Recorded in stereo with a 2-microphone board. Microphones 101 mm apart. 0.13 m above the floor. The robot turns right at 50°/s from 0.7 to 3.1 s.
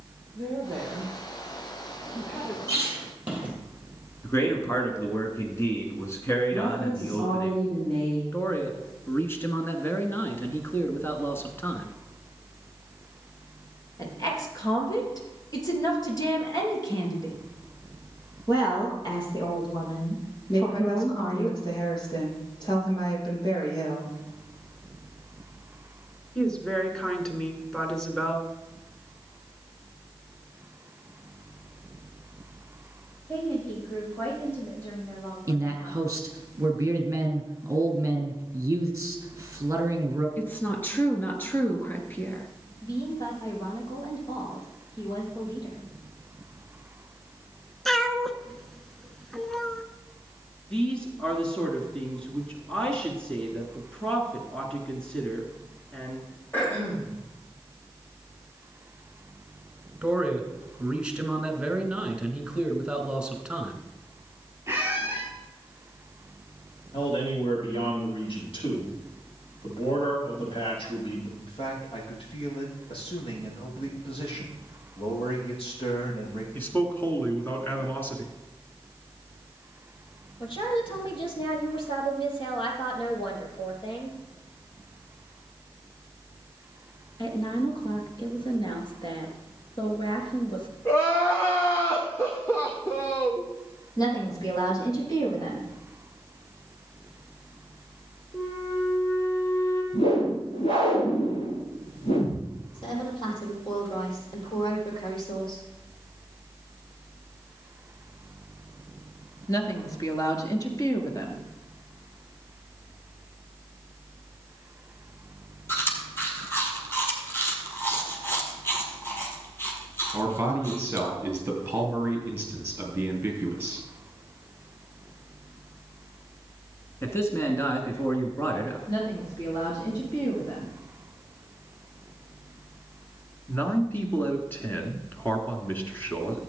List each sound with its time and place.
0.3 s a woman speaking: 55° right (ahead or behind), 4 m; by 2.6 s 30° left (ahead or behind), 4 m
2.7 s a squeak: 35° right (ahead or behind), 2.5 m; by 3.5 s 15° right (ahead or behind), 2.5 m
4.2 s a man speaking: 30° left (ahead or behind), 1.5 m
6.5 s a woman speaking: 10° left (ahead or behind), 5.5 m
8.3 s a man speaking: 25° left (ahead or behind), 1.1 m
14.0 s a woman speaking: 35° left (ahead or behind), 3 m
18.5 s a woman speaking: 45° left (ahead or behind), 4 m
20.5 s a woman speaking: 50° left (ahead or behind), 5 m
26.4 s a woman speaking: 5° left (ahead or behind), 1.5 m
33.3 s a woman speaking: 25° left (ahead or behind), 5.5 m
35.5 s a man speaking: 30° right (ahead or behind), 1.9 m
40.4 s a woman speaking: 20° left (ahead or behind), 1.7 m
42.8 s a woman speaking: 40° left (ahead or behind), 4.5 m
47.9 s a cat meowing: 5° left (ahead or behind), 0.7 m
50.7 s a man speaking: 10° left (ahead or behind), 1.7 m
56.5 s throat clearing: 20° left (ahead or behind), 4.5 m
60.0 s a man speaking: 10° right (ahead or behind), 1.4 m
64.7 s a squeak: 25° right (ahead or behind), 4 m
66.9 s a man speaking: 65° left (ahead or behind), 6 m
71.4 s a man speaking: 65° left (ahead or behind), 4 m
76.5 s a man speaking: 20° left (ahead or behind), 1.6 m
80.4 s a woman speaking: 60° left (ahead or behind), 3.5 m
87.2 s a woman speaking: 50° left (ahead or behind), 2 m
90.8 s crying: 30° left (ahead or behind), 3 m
94.0 s a woman speaking: 40° left (ahead or behind), 6 m
98.3 s a flute: 30° left (ahead or behind), 3.5 m
99.9 s a whoosh: 85° left, 6 m
102.7 s a woman speaking: 55° left (ahead or behind), 4.5 m
109.5 s a woman speaking: 35° left (ahead or behind), 1.8 m
115.7 s chewing: 20° left (ahead or behind), 2.5 m
120.1 s a man speaking: 20° right (ahead or behind), 3 m
127.0 s a man speaking: 25° left (ahead or behind), 1.3 m
128.9 s a woman speaking: 40° left (ahead or behind), 2.5 m
133.5 s a man speaking: 20° left (ahead or behind), 1.4 m